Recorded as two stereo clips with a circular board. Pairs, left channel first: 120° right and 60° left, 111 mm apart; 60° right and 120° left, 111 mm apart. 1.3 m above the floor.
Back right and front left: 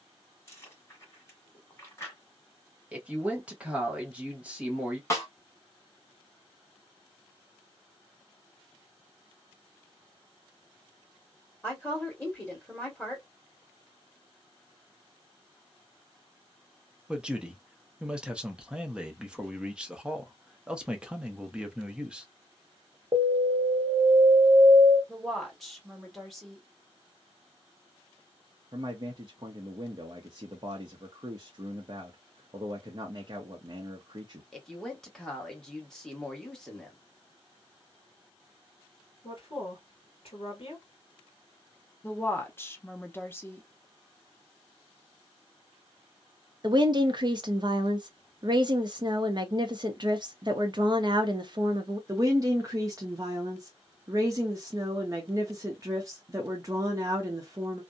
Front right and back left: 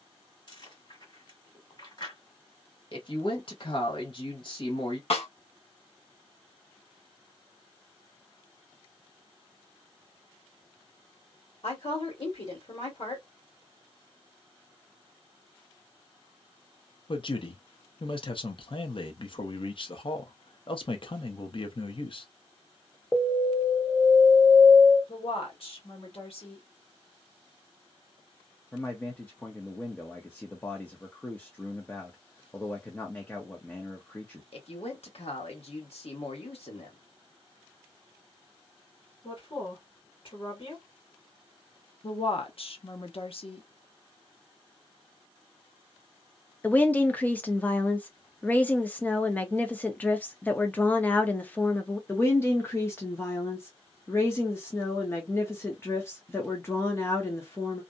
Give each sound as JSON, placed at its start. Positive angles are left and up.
{"t": 0.5, "sound": "chewing", "azimuth_deg": -65, "distance_m": 1.6}
{"t": 2.9, "sound": "a woman speaking", "azimuth_deg": -20, "distance_m": 1.2}
{"t": 5.1, "sound": "a snare drum", "azimuth_deg": -60, "distance_m": 1.1}
{"t": 11.6, "sound": "a woman speaking", "azimuth_deg": -40, "distance_m": 1.5}
{"t": 17.1, "sound": "a man speaking", "azimuth_deg": -20, "distance_m": 0.7}
{"t": 23.1, "sound": "an alarm", "azimuth_deg": 20, "distance_m": 0.8}
{"t": 25.1, "sound": "a woman speaking", "azimuth_deg": -30, "distance_m": 1.4}
{"t": 28.7, "sound": "a man speaking", "azimuth_deg": 15, "distance_m": 0.7}
{"t": 34.5, "sound": "a woman speaking", "azimuth_deg": -35, "distance_m": 1.1}
{"t": 39.2, "sound": "a woman speaking", "azimuth_deg": -95, "distance_m": 1.4}
{"t": 42.0, "sound": "a woman speaking", "azimuth_deg": -55, "distance_m": 0.5}
{"t": 46.6, "sound": "a woman speaking", "azimuth_deg": 15, "distance_m": 0.7}
{"t": 52.1, "sound": "a woman speaking", "azimuth_deg": 5, "distance_m": 0.7}